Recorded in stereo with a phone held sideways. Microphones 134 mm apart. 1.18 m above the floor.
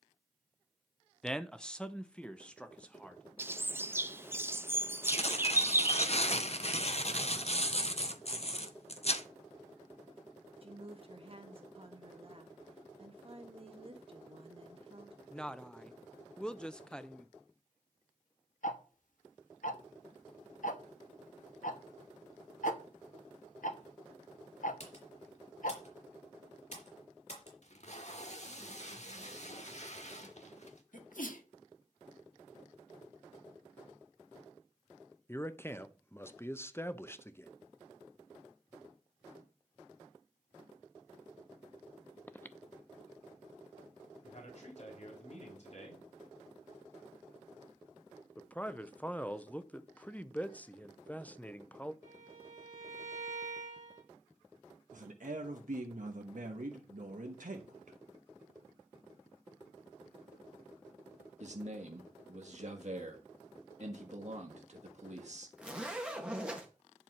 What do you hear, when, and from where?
1.2 s a man speaking: 5° left (ahead or behind), 0.7 m; by 3.2 s 10° left (ahead or behind), 1.7 m
3.4 s a bird: 15° right (ahead or behind), 0.6 m
5.0 s tearing paper: 50° left (ahead or behind), 0.8 m
10.6 s a woman speaking: 45° right (ahead or behind), 1.6 m
15.3 s a woman speaking: 5° left (ahead or behind), 0.6 m
18.6 s ticking: 75° left (ahead or behind), 1.0 m
24.8 s typing on a keyboard: 60° left (ahead or behind), 4 m
27.6 s tape being pulled: 60° left (ahead or behind), 1.3 m
30.9 s a sneeze: 85° left, 1.7 m
35.3 s a man speaking: 20° left (ahead or behind), 0.6 m
42.3 s breathing: 15° left (ahead or behind), 0.5 m
44.2 s a man speaking: 60° left (ahead or behind), 3.5 m
48.4 s a man speaking: 10° left (ahead or behind), 0.7 m
52.0 s a violin: 75° left (ahead or behind), 4 m
54.9 s a man speaking: 75° right (ahead or behind), 1.1 m
61.4 s a man speaking: 60° right (ahead or behind), 1.5 m
65.6 s a zipper: 10° right (ahead or behind), 1.9 m